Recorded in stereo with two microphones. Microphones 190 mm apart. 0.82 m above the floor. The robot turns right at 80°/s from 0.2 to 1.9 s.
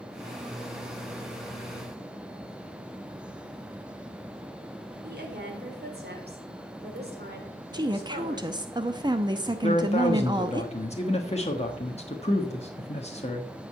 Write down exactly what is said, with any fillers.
She, a countess of a family second to none in all. There are thousands of documents, even official documents, to prove this if necessary.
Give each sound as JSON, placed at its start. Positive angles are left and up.
{"t": 5.0, "sound": "a woman speaking", "side_deg": -55, "distance_m": 3.5}
{"t": 7.7, "sound": "a woman speaking", "side_deg": -20, "distance_m": 0.8}
{"t": 9.6, "sound": "a man speaking", "side_deg": 35, "distance_m": 1.3}